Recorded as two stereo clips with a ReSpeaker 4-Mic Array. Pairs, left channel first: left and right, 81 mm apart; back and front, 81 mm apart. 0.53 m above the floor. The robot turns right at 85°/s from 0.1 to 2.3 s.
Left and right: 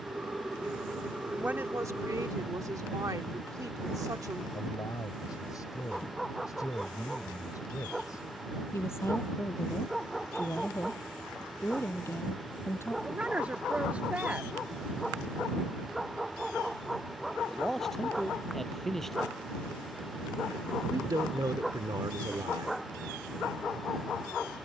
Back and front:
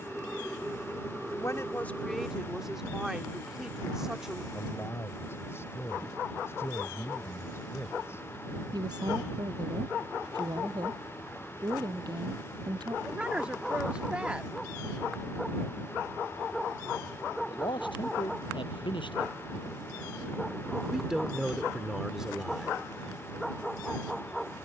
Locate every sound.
1.3 s a woman speaking: 165° right; by 4.4 s 80° right
4.5 s a man speaking: 125° left
8.7 s a woman speaking: 35° left
13.1 s a woman speaking: 50° right
17.5 s a man speaking: 175° left
20.9 s a man speaking: 80° right